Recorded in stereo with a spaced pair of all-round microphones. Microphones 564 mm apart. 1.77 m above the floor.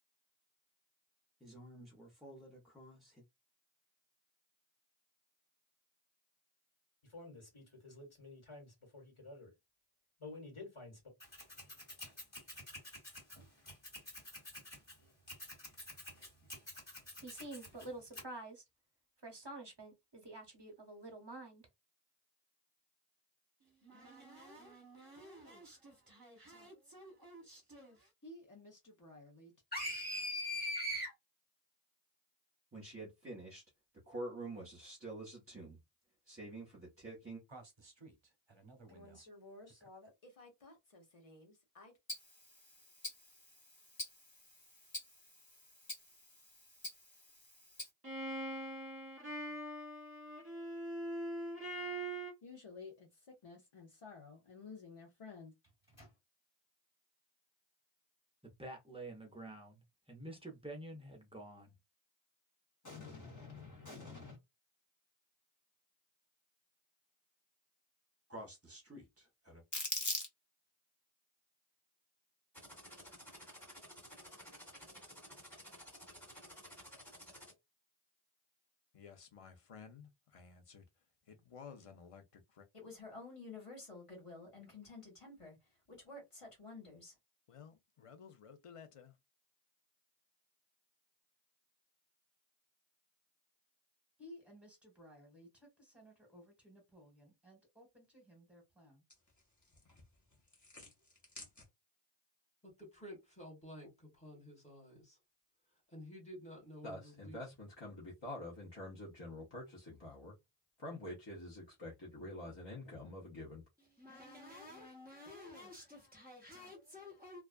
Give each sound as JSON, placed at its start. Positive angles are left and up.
{"t": 1.4, "sound": "a man speaking", "side_deg": 0, "distance_m": 0.7}
{"t": 7.0, "sound": "a man speaking", "side_deg": 55, "distance_m": 1.5}
{"t": 11.2, "sound": "scissors", "side_deg": 45, "distance_m": 1.7}
{"t": 17.2, "sound": "a woman speaking", "side_deg": -45, "distance_m": 0.7}
{"t": 23.6, "sound": "a cupboard door", "side_deg": -35, "distance_m": 0.9}
{"t": 28.2, "sound": "a woman speaking", "side_deg": 35, "distance_m": 0.7}
{"t": 29.7, "sound": "a scream", "side_deg": 15, "distance_m": 1.3}
{"t": 32.7, "sound": "a man speaking", "side_deg": -20, "distance_m": 1.0}
{"t": 37.5, "sound": "a man speaking", "side_deg": -50, "distance_m": 0.8}
{"t": 38.9, "sound": "a woman speaking", "side_deg": 45, "distance_m": 1.5}
{"t": 40.2, "sound": "a woman speaking", "side_deg": 75, "distance_m": 1.0}
{"t": 42.1, "sound": "ticking", "side_deg": 50, "distance_m": 1.1}
{"t": 48.0, "sound": "a violin", "side_deg": -20, "distance_m": 1.3}
{"t": 52.4, "sound": "a woman speaking", "side_deg": 60, "distance_m": 0.7}
{"t": 55.6, "sound": "a microwave", "side_deg": 45, "distance_m": 1.8}
{"t": 58.4, "sound": "a man speaking", "side_deg": -10, "distance_m": 0.5}
{"t": 62.8, "sound": "an explosion", "side_deg": 30, "distance_m": 1.0}
{"t": 68.3, "sound": "a man speaking", "side_deg": -25, "distance_m": 0.9}
{"t": 69.7, "sound": "crumpling", "side_deg": 35, "distance_m": 0.6}
{"t": 72.5, "sound": "typing on a keyboard", "side_deg": 5, "distance_m": 1.8}
{"t": 78.9, "sound": "a man speaking", "side_deg": 70, "distance_m": 0.6}
{"t": 82.7, "sound": "a woman speaking", "side_deg": 60, "distance_m": 1.4}
{"t": 87.5, "sound": "a man speaking", "side_deg": 65, "distance_m": 0.6}
{"t": 94.2, "sound": "a woman speaking", "side_deg": 0, "distance_m": 1.3}
{"t": 99.1, "sound": "tearing paper", "side_deg": 30, "distance_m": 0.9}
{"t": 102.6, "sound": "a woman speaking", "side_deg": 10, "distance_m": 1.3}
{"t": 106.8, "sound": "a man speaking", "side_deg": 50, "distance_m": 0.8}
{"t": 113.8, "sound": "a cupboard door", "side_deg": -15, "distance_m": 0.9}